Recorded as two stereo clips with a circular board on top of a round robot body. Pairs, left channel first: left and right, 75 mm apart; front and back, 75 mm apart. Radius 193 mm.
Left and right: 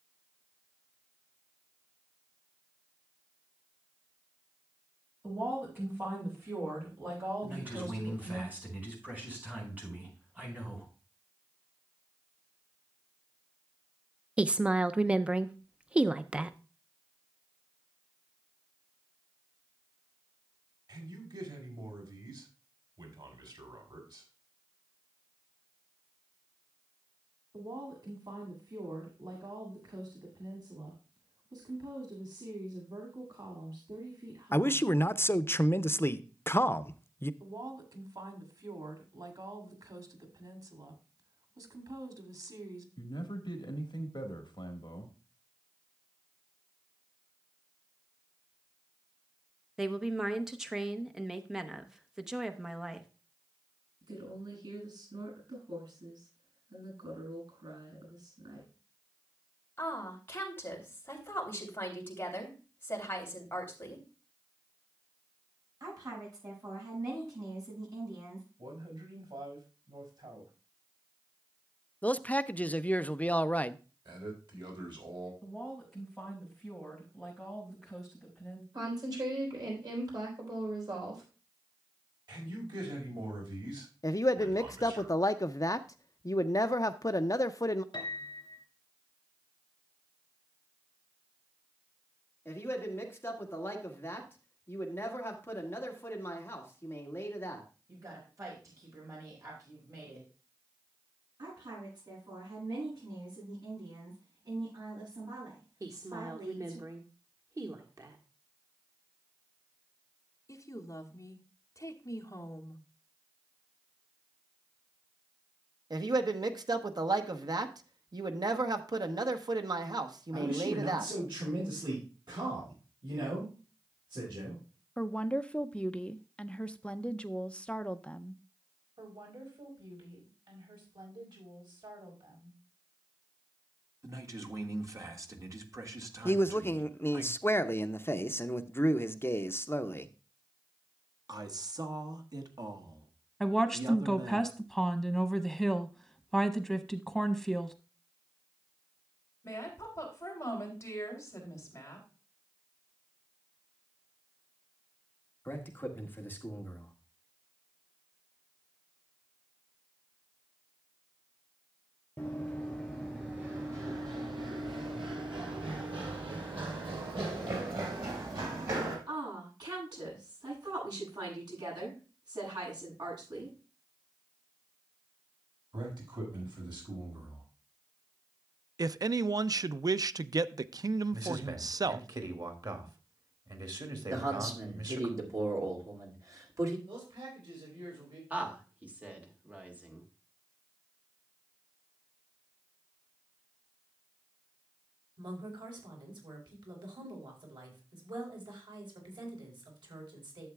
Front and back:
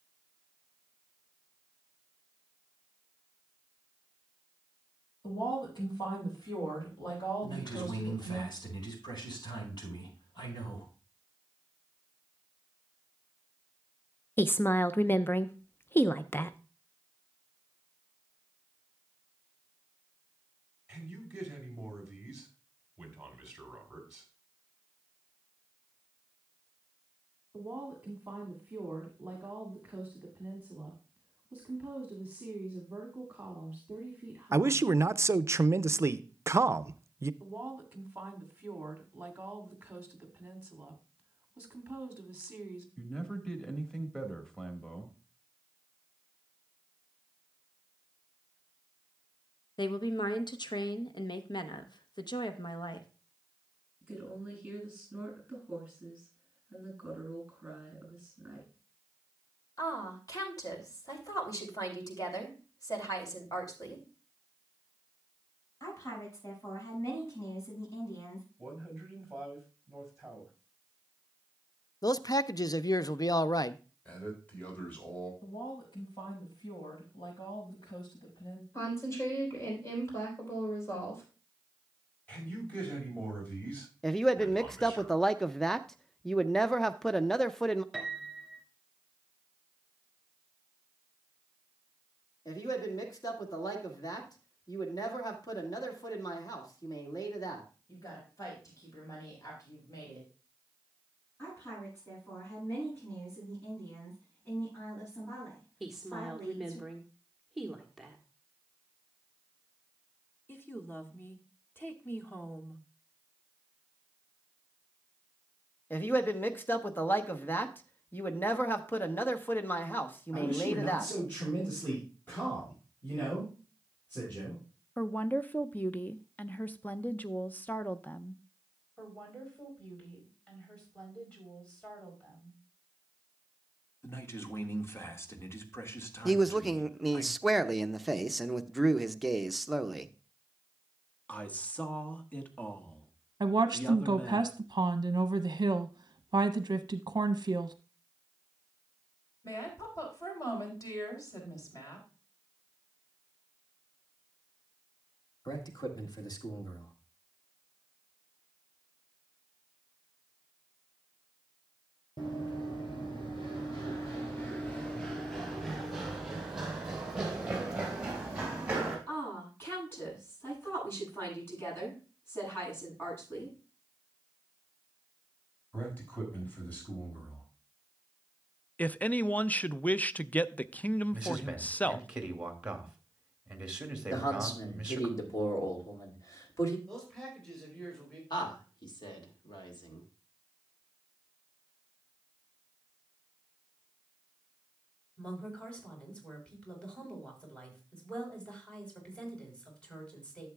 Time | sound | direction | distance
5.2 | a woman speaking | 20° right | 6.5 m
7.4 | a man speaking | 20° right | 5 m
14.4 | a woman speaking | 30° right | 0.6 m
20.9 | a man speaking | 105° right | 3.5 m
27.5 | a woman speaking | 115° right | 2.5 m
34.5 | a man speaking | 140° left | 0.6 m
37.4 | a woman speaking | 110° right | 2.5 m
43.0 | a man speaking | 80° left | 1.6 m
49.8 | a woman speaking | 5° right | 1.0 m
54.0 | a woman speaking | 105° right | 7.5 m
59.8 | a woman speaking | 30° left | 3 m
65.8 | a woman speaking | 50° right | 6 m
68.6 | a man speaking | 95° right | 5.5 m
72.0 | a man speaking | 25° left | 0.6 m
74.0 | a man speaking | 70° right | 4 m
75.4 | a woman speaking | 5° right | 6 m
78.7 | a woman speaking | 55° right | 4 m
82.3 | a man speaking | 75° right | 5 m
84.0 | a man speaking | 80° left | 0.5 m
87.9 | a piano | 85° left | 2 m
92.5 | a man speaking | 30° left | 2 m
97.9 | a woman speaking | 45° right | 4.5 m
101.4 | a woman speaking | 65° right | 7.5 m
105.8 | a woman speaking | 95° right | 1.3 m
110.5 | a woman speaking | 55° left | 1.6 m
115.9 | a man speaking | 65° right | 1.1 m
120.3 | a man speaking | 65° right | 7 m
125.0 | a woman speaking | 35° left | 0.7 m
129.0 | a woman speaking | 75° right | 5 m
134.0 | a man speaking | 50° right | 1.7 m
136.2 | a man speaking | 90° left | 0.8 m
141.3 | a man speaking | 70° right | 1.4 m
143.4 | a woman speaking | 175° right | 0.8 m
149.4 | a woman speaking | 40° left | 3.5 m
155.4 | a man speaking | 25° left | 1.9 m
162.2 | running footsteps | 20° left | 1.2 m
169.1 | a woman speaking | 65° right | 7.5 m
175.7 | a man speaking | 70° right | 6 m
178.8 | a man speaking | 70° right | 0.6 m
181.1 | a man speaking | 105° right | 2.0 m
184.1 | a man speaking | 45° right | 2.5 m
186.9 | a man speaking | 85° right | 5 m
188.3 | a woman speaking | 20° right | 2 m
195.2 | a woman speaking | 75° right | 4 m